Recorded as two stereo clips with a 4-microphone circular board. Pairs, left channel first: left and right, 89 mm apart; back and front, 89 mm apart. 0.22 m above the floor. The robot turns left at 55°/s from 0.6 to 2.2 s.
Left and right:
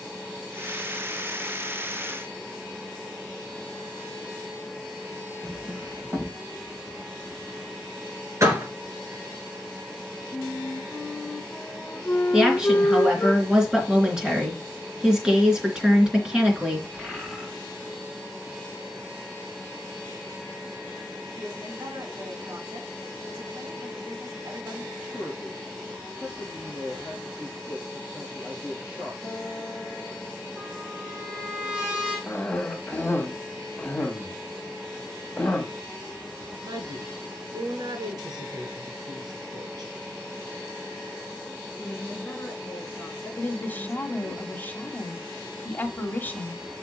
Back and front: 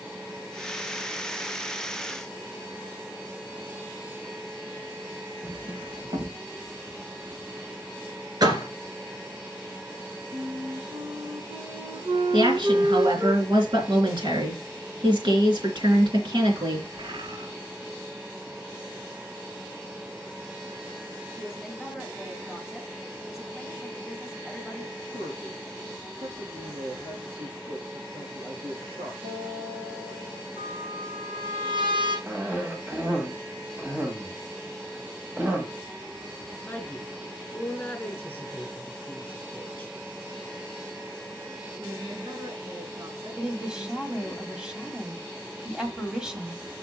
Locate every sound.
5.4 s a drawer: 20° right, 3.5 m
8.4 s a door slam: 35° right, 2 m
10.3 s a flute: 25° left, 1.0 m
12.3 s a woman speaking: 10° right, 3.5 m
16.9 s a bird: 10° right, 2.5 m
21.4 s a woman speaking: 85° right, 2 m
24.9 s a man speaking: 15° right, 4.5 m
29.2 s a guitar: 5° right, 3 m
30.6 s a trumpet: 15° right, 4 m
32.3 s a cough: 30° left, 1.7 m
36.6 s a woman speaking: 110° right, 3 m
41.8 s a woman speaking: 25° left, 2.5 m
43.4 s a woman speaking: 70° left, 1.5 m